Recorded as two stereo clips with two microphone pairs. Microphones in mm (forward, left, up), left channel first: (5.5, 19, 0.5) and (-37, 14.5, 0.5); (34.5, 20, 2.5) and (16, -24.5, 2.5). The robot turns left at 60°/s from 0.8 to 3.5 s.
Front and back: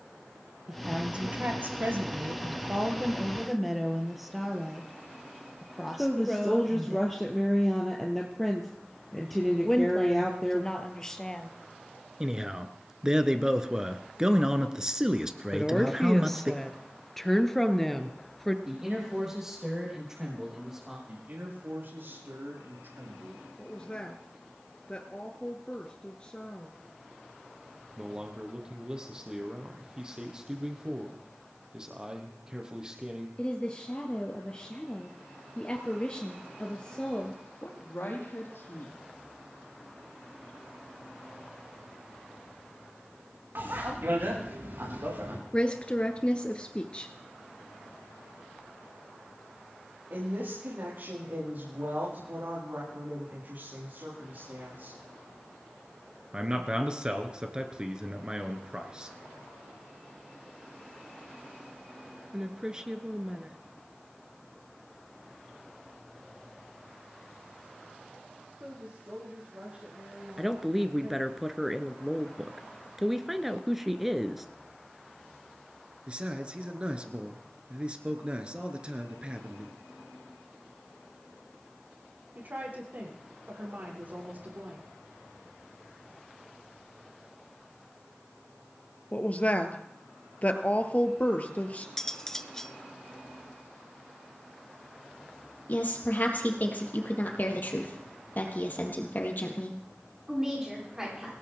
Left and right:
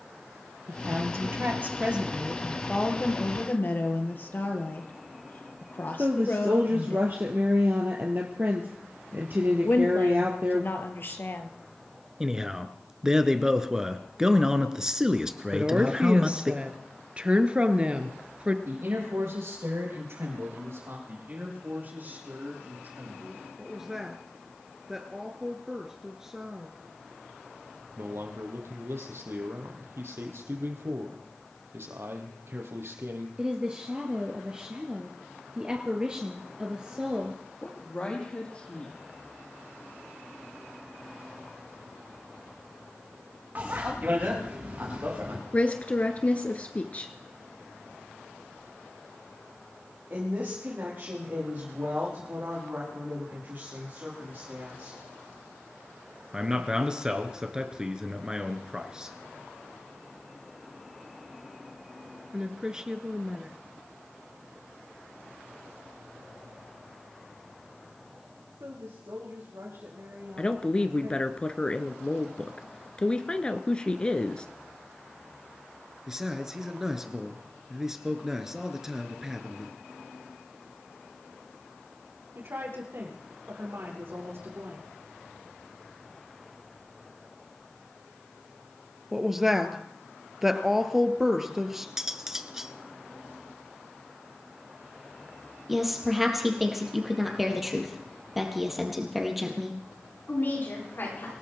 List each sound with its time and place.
0.7 s a woman speaking: 105° right, 2.5 m; by 7.0 s 95° left, 2.5 m
6.0 s a woman speaking: 85° right, 1.8 m
9.6 s a woman speaking: 75° left, 1.8 m
12.2 s a man speaking: 155° right, 1.1 m
15.5 s a woman speaking: 75° right, 1.3 m
18.6 s a man speaking: 100° right, 4.5 m
21.1 s a man speaking: 155° right, 5 m
23.6 s a woman speaking: 40° right, 1.5 m
28.0 s a man speaking: 110° right, 2.5 m
33.4 s a woman speaking: 50° right, 1.6 m
37.6 s a woman speaking: 5° left, 5 m
43.5 s a bicycle bell: 160° right, 7 m
45.5 s a woman speaking: 45° left, 1.3 m
50.1 s a woman speaking: 160° right, 7.5 m
56.3 s a man speaking: 155° right, 1.6 m
62.3 s a woman speaking: 150° right, 1.1 m
68.6 s a woman speaking: 125° right, 6 m
70.4 s a woman speaking: 105° left, 1.1 m
76.1 s a man speaking: straight behind, 1.6 m
82.3 s a woman speaking: 140° right, 7.5 m
89.1 s a woman speaking: 30° right, 1.6 m
92.0 s cutlery clinking: 50° right, 0.8 m
95.7 s a woman speaking: 25° right, 3.5 m
100.3 s a woman speaking: 105° left, 9.5 m